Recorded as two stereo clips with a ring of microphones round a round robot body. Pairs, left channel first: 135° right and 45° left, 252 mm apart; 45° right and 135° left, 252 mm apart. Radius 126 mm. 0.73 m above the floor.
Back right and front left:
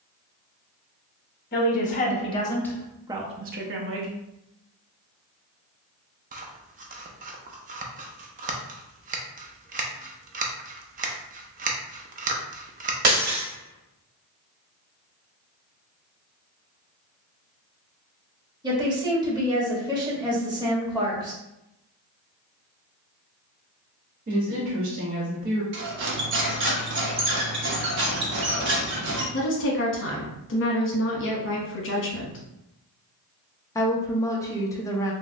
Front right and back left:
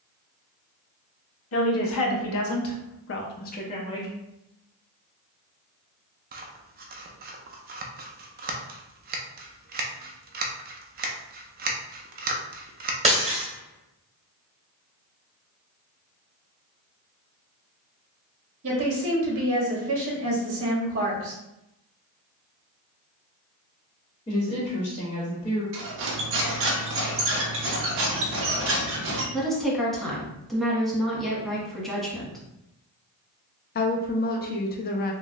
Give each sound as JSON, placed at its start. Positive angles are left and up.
{"t": 1.5, "sound": "a woman speaking", "azimuth_deg": -80, "distance_m": 1.2}
{"t": 6.3, "sound": "scissors", "azimuth_deg": 95, "distance_m": 0.6}
{"t": 13.0, "sound": "breaking glass", "azimuth_deg": 70, "distance_m": 1.3}
{"t": 18.6, "sound": "a woman speaking", "azimuth_deg": 115, "distance_m": 1.4}
{"t": 24.3, "sound": "a woman speaking", "azimuth_deg": 15, "distance_m": 1.2}
{"t": 25.7, "sound": "cutlery clinking", "azimuth_deg": 90, "distance_m": 0.8}
{"t": 29.3, "sound": "a woman speaking", "azimuth_deg": -135, "distance_m": 1.1}
{"t": 33.8, "sound": "a woman speaking", "azimuth_deg": -65, "distance_m": 0.5}